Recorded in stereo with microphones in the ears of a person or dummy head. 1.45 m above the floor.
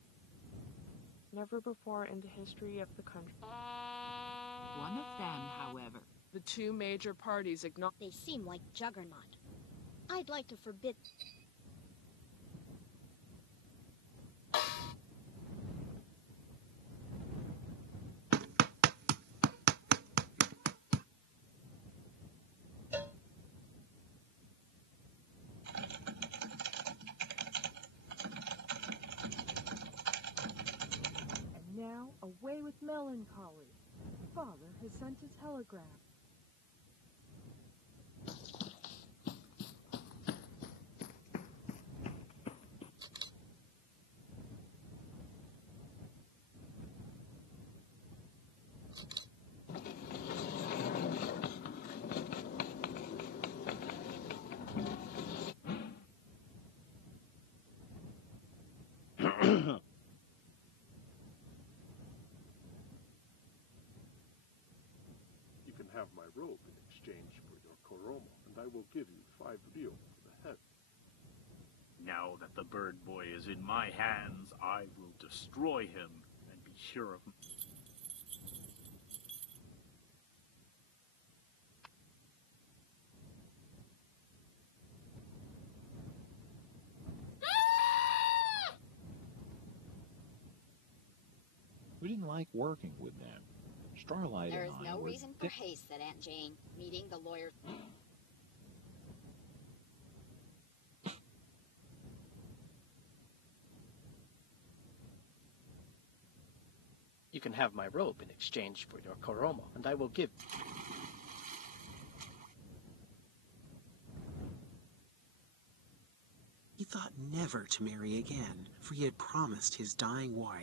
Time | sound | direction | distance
1.3 | a woman speaking | 50° left (ahead or behind) | ?
3.4 | a trumpet | 5° left (ahead or behind) | ?
4.7 | a woman speaking | 15° left (ahead or behind) | ?
6.3 | a woman speaking | 60° left (ahead or behind) | ?
8.0 | a woman speaking | 25° left (ahead or behind) | ?
11.0 | a bell | 55° right (ahead or behind) | ?
14.5 | a snare drum | 55° left (ahead or behind) | ?
18.3 | hammering | 60° right (ahead or behind) | ?
22.9 | a cowbell | 10° right (ahead or behind) | ?
25.7 | typing on a keyboard | 65° right (ahead or behind) | ?
31.5 | a woman speaking | 10° right (ahead or behind) | ?
38.3 | running footsteps | 35° left (ahead or behind) | ?
43.0 | a camera shutter | 25° right (ahead or behind) | ?
49.7 | a sliding door | 50° left (ahead or behind) | ?
55.6 | a whoosh | 60° left (ahead or behind) | ?
59.2 | a cough | 65° left (ahead or behind) | ?
65.7 | a man speaking | 65° left (ahead or behind) | ?
72.0 | a man speaking | 70° left (ahead or behind) | ?
77.4 | keys jangling | 30° right (ahead or behind) | ?
81.8 | crushing | 5° left (ahead or behind) | ?
87.4 | a scream | 80° left | ?
92.0 | a man speaking | 50° right (ahead or behind) | ?
94.5 | a woman speaking | 50° left (ahead or behind) | ?
97.6 | a whoosh | 35° left (ahead or behind) | ?
101.1 | a snare drum | 35° right (ahead or behind) | ?
107.3 | a man speaking | 55° left (ahead or behind) | ?
110.4 | a splash | 45° right (ahead or behind) | ?
116.8 | a woman speaking | 65° right (ahead or behind) | ?